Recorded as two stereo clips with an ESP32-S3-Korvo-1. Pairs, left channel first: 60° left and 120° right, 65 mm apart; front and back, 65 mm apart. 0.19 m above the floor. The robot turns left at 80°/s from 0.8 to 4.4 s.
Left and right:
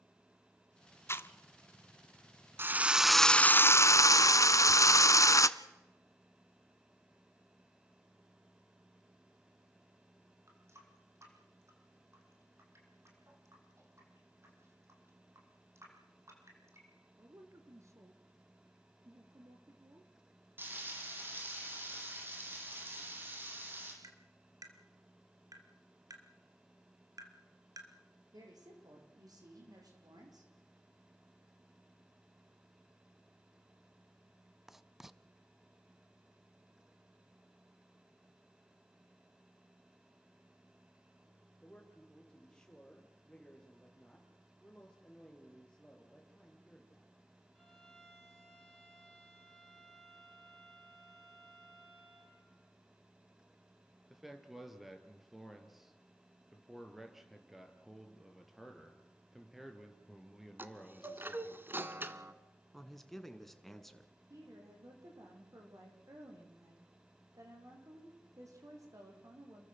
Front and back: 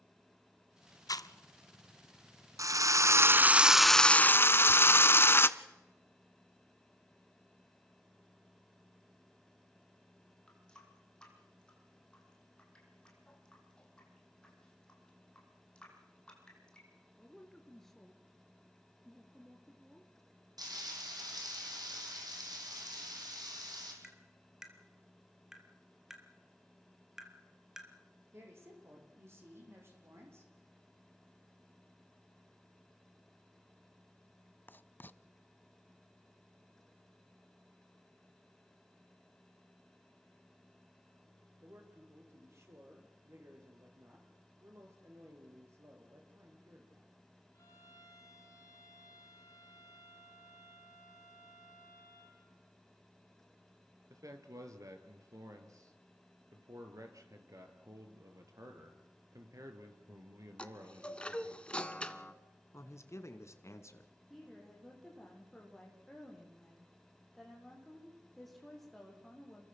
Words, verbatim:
Very simple, you see, Nurse Florence. The work people, to be sure, riggers and whatnot, were most annoyingly slow, but I'm cured now. The fact was that in Florence, the poor wretch had got hold of a Tartar, compared with whom Leonora was a slave. On his giving this answer, Peter had looked about him for a wife early in life. That unluckily, his choice fell upon a woman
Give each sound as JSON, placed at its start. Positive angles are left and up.
{"t": 1.1, "sound": "chewing", "azimuth_deg": 15, "distance_m": 1.0}
{"t": 2.6, "sound": "a drill", "azimuth_deg": -170, "distance_m": 0.9}
{"t": 10.5, "sound": "a running tap", "azimuth_deg": -75, "distance_m": 5.0}
{"t": 17.2, "sound": "a man speaking", "azimuth_deg": -85, "distance_m": 2.5}
{"t": 20.6, "sound": "frying", "azimuth_deg": -175, "distance_m": 6.5}
{"t": 24.0, "sound": "tapping", "azimuth_deg": -95, "distance_m": 3.0}
{"t": 28.3, "sound": "a woman speaking", "azimuth_deg": -130, "distance_m": 9.0}
{"t": 34.7, "sound": "writing", "azimuth_deg": -35, "distance_m": 0.7}
{"t": 41.6, "sound": "a man speaking", "azimuth_deg": 140, "distance_m": 5.5}
{"t": 47.5, "sound": "a violin", "azimuth_deg": -30, "distance_m": 7.0}
{"t": 54.1, "sound": "a man speaking", "azimuth_deg": 155, "distance_m": 4.0}
{"t": 60.6, "sound": "a chime", "azimuth_deg": -70, "distance_m": 1.5}
{"t": 62.7, "sound": "a man speaking", "azimuth_deg": -25, "distance_m": 2.5}
{"t": 64.3, "sound": "a woman speaking", "azimuth_deg": -90, "distance_m": 8.0}